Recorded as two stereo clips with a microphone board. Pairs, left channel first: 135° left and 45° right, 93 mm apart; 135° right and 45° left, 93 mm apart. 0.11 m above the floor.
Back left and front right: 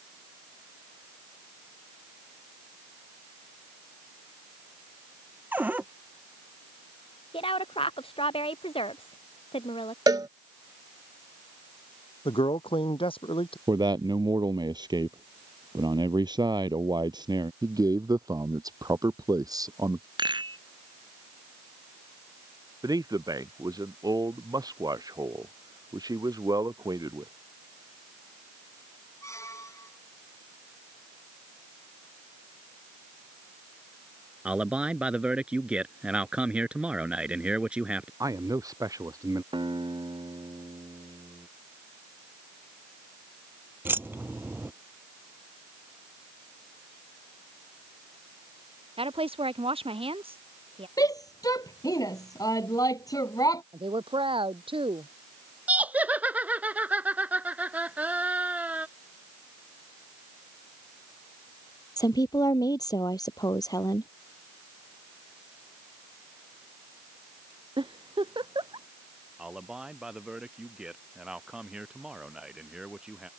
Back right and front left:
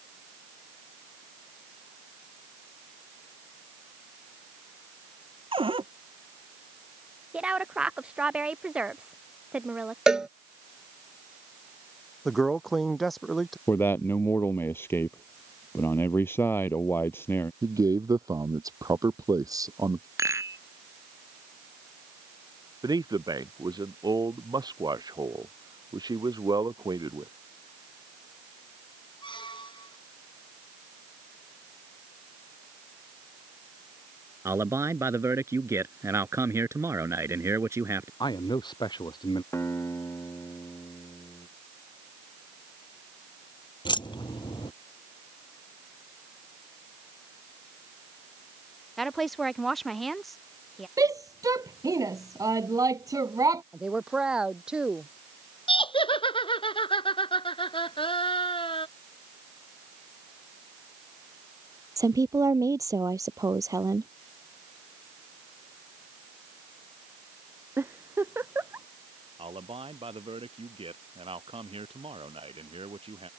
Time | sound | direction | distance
5.5 | a cupboard door | 25° left | ?
7.3 | a woman speaking | 125° left | ?
10.1 | a cowbell | 35° right | ?
12.2 | a man speaking | 135° left | ?
13.7 | a man speaking | 75° right | ?
17.6 | a man speaking | straight ahead | ?
20.2 | a rattle | 15° right | ?
22.8 | a man speaking | straight ahead | ?
29.2 | a squeak | 170° right | ?
34.5 | a man speaking | 20° left | ?
38.2 | a man speaking | 95° right | ?
39.5 | a guitar | 75° right | ?
43.9 | keys jangling | 110° right | ?
49.0 | a woman speaking | 45° right | ?
51.0 | a shout | 90° left | ?
53.7 | a woman speaking | 35° right | ?
55.7 | laughter | 120° right | ?
62.0 | a woman speaking | 95° left | ?
67.8 | a giggle | 20° right | ?
69.4 | a man speaking | 35° left | ?